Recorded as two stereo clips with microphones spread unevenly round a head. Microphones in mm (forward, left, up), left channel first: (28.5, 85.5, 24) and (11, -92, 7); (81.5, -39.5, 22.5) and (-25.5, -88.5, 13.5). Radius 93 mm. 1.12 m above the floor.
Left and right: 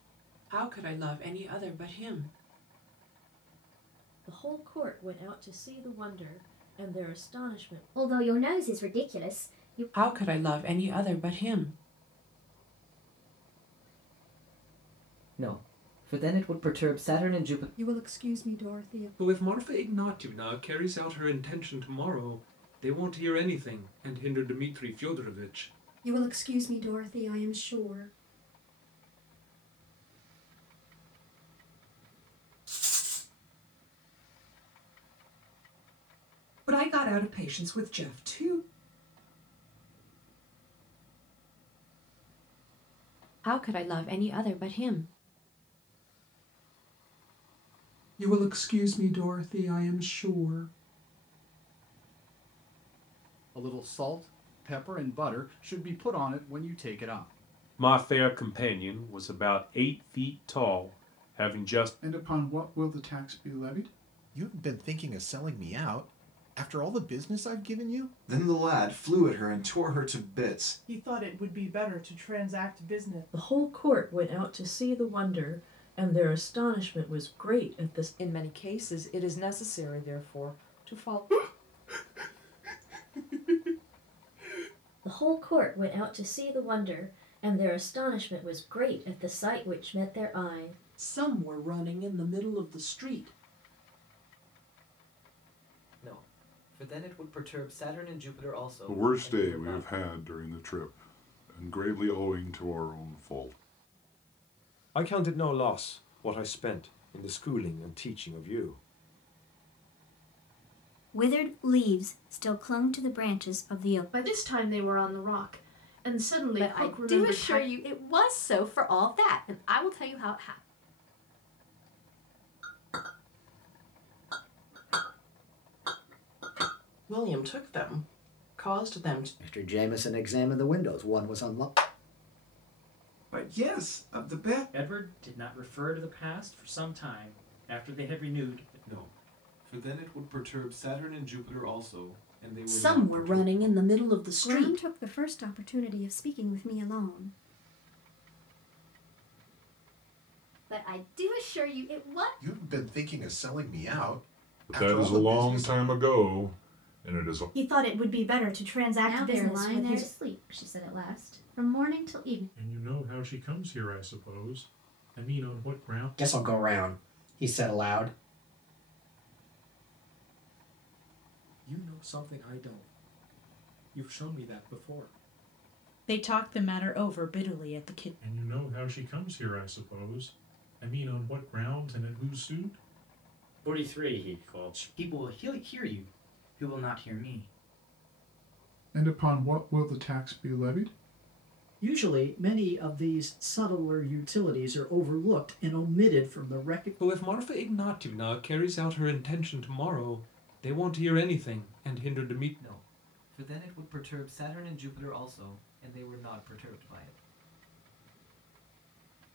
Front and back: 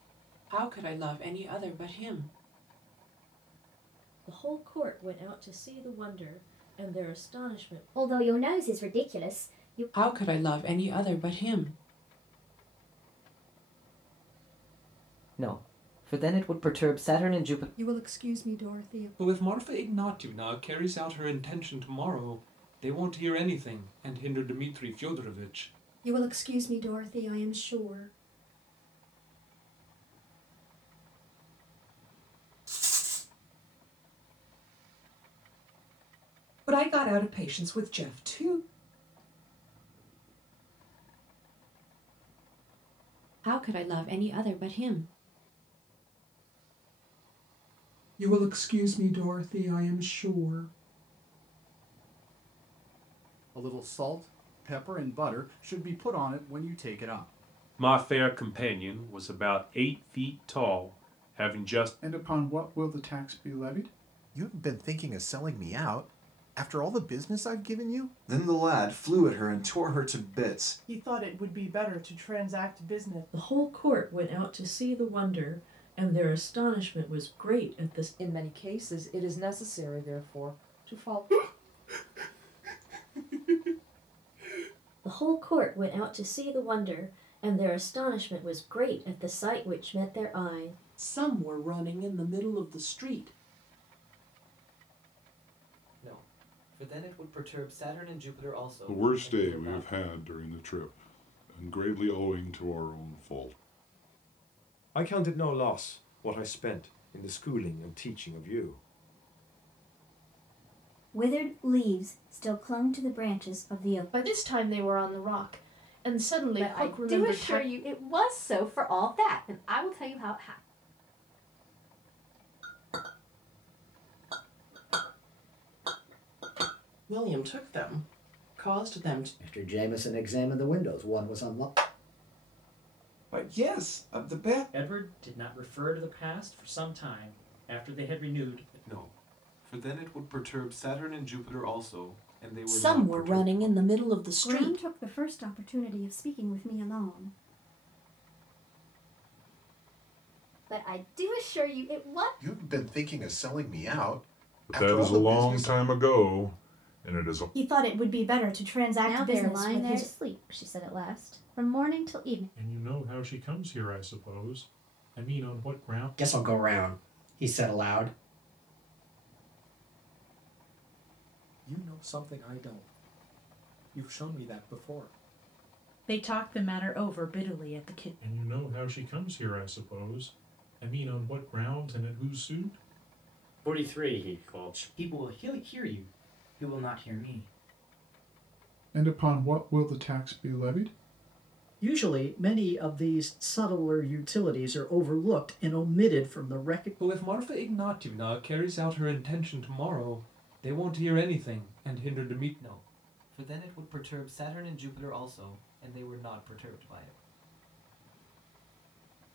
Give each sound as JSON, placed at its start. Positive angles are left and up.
{"t": 0.5, "sound": "a woman speaking", "azimuth_deg": -125, "distance_m": 2.0}
{"t": 4.3, "sound": "a woman speaking", "azimuth_deg": -150, "distance_m": 0.8}
{"t": 8.0, "sound": "a man speaking", "azimuth_deg": -130, "distance_m": 0.8}
{"t": 9.9, "sound": "a woman speaking", "azimuth_deg": -20, "distance_m": 0.9}
{"t": 15.4, "sound": "a man speaking", "azimuth_deg": -70, "distance_m": 0.7}
{"t": 17.8, "sound": "a woman speaking", "azimuth_deg": -150, "distance_m": 0.7}
{"t": 19.2, "sound": "a man speaking", "azimuth_deg": -125, "distance_m": 1.1}
{"t": 26.0, "sound": "a woman speaking", "azimuth_deg": -140, "distance_m": 1.7}
{"t": 32.7, "sound": "a rattle", "azimuth_deg": -90, "distance_m": 1.8}
{"t": 36.7, "sound": "a woman speaking", "azimuth_deg": -105, "distance_m": 2.0}
{"t": 43.4, "sound": "a woman speaking", "azimuth_deg": 170, "distance_m": 0.5}
{"t": 48.2, "sound": "a woman speaking", "azimuth_deg": 170, "distance_m": 0.9}
{"t": 53.5, "sound": "a man speaking", "azimuth_deg": -160, "distance_m": 0.7}
{"t": 57.8, "sound": "a man speaking", "azimuth_deg": 135, "distance_m": 0.5}
{"t": 62.0, "sound": "a man speaking", "azimuth_deg": -85, "distance_m": 1.2}
{"t": 64.3, "sound": "a man speaking", "azimuth_deg": -105, "distance_m": 0.5}
{"t": 68.3, "sound": "a man speaking", "azimuth_deg": -95, "distance_m": 1.4}
{"t": 70.9, "sound": "a woman speaking", "azimuth_deg": -115, "distance_m": 0.8}
{"t": 73.3, "sound": "a woman speaking", "azimuth_deg": -165, "distance_m": 1.1}
{"t": 78.2, "sound": "a woman speaking", "azimuth_deg": 140, "distance_m": 0.8}
{"t": 81.3, "sound": "a giggle", "azimuth_deg": 180, "distance_m": 0.6}
{"t": 85.0, "sound": "a woman speaking", "azimuth_deg": -105, "distance_m": 1.2}
{"t": 91.0, "sound": "a woman speaking", "azimuth_deg": -85, "distance_m": 1.6}
{"t": 96.0, "sound": "a man speaking", "azimuth_deg": 175, "distance_m": 1.5}
{"t": 98.9, "sound": "a man speaking", "azimuth_deg": 10, "distance_m": 0.5}
{"t": 105.0, "sound": "a man speaking", "azimuth_deg": 25, "distance_m": 0.6}
{"t": 111.1, "sound": "a woman speaking", "azimuth_deg": 100, "distance_m": 0.6}
{"t": 114.1, "sound": "a woman speaking", "azimuth_deg": -120, "distance_m": 2.5}
{"t": 116.6, "sound": "a woman speaking", "azimuth_deg": 115, "distance_m": 0.7}
{"t": 122.6, "sound": "a clink", "azimuth_deg": -120, "distance_m": 1.5}
{"t": 127.1, "sound": "a woman speaking", "azimuth_deg": 170, "distance_m": 1.3}
{"t": 129.4, "sound": "a man speaking", "azimuth_deg": 55, "distance_m": 0.7}
{"t": 131.8, "sound": "a clap", "azimuth_deg": 150, "distance_m": 0.6}
{"t": 133.3, "sound": "a woman speaking", "azimuth_deg": -120, "distance_m": 1.5}
{"t": 134.7, "sound": "a man speaking", "azimuth_deg": -120, "distance_m": 1.5}
{"t": 138.9, "sound": "a man speaking", "azimuth_deg": -65, "distance_m": 1.8}
{"t": 142.7, "sound": "a woman speaking", "azimuth_deg": -120, "distance_m": 1.1}
{"t": 144.4, "sound": "a woman speaking", "azimuth_deg": 105, "distance_m": 0.7}
{"t": 150.7, "sound": "a woman speaking", "azimuth_deg": -95, "distance_m": 1.9}
{"t": 152.4, "sound": "a man speaking", "azimuth_deg": -70, "distance_m": 1.7}
{"t": 154.7, "sound": "a man speaking", "azimuth_deg": -35, "distance_m": 0.9}
{"t": 157.6, "sound": "a woman speaking", "azimuth_deg": -100, "distance_m": 1.3}
{"t": 159.1, "sound": "a woman speaking", "azimuth_deg": -105, "distance_m": 0.7}
{"t": 162.6, "sound": "a man speaking", "azimuth_deg": -115, "distance_m": 2.5}
{"t": 166.2, "sound": "a man speaking", "azimuth_deg": -160, "distance_m": 1.2}
{"t": 171.7, "sound": "a man speaking", "azimuth_deg": -95, "distance_m": 1.4}
{"t": 176.1, "sound": "a woman speaking", "azimuth_deg": 100, "distance_m": 0.6}
{"t": 178.2, "sound": "a man speaking", "azimuth_deg": -115, "distance_m": 2.0}
{"t": 183.7, "sound": "a man speaking", "azimuth_deg": -80, "distance_m": 1.9}
{"t": 185.0, "sound": "a man speaking", "azimuth_deg": 70, "distance_m": 1.1}
{"t": 188.9, "sound": "a man speaking", "azimuth_deg": -130, "distance_m": 0.7}
{"t": 191.8, "sound": "a man speaking", "azimuth_deg": -60, "distance_m": 2.0}
{"t": 197.0, "sound": "a man speaking", "azimuth_deg": 145, "distance_m": 0.7}
{"t": 202.6, "sound": "a man speaking", "azimuth_deg": -120, "distance_m": 2.5}